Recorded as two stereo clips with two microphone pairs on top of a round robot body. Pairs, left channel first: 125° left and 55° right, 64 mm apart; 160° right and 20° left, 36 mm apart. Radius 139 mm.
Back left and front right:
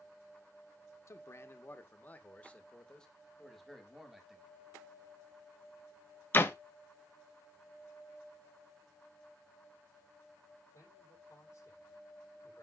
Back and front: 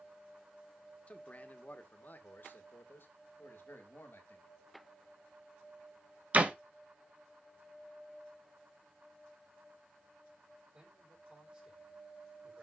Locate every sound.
1.1 s a man speaking: 155° left, 1.4 m; by 4.5 s 145° right, 2 m
6.3 s a door slam: 70° left, 1.0 m
10.7 s a man speaking: 85° left, 4 m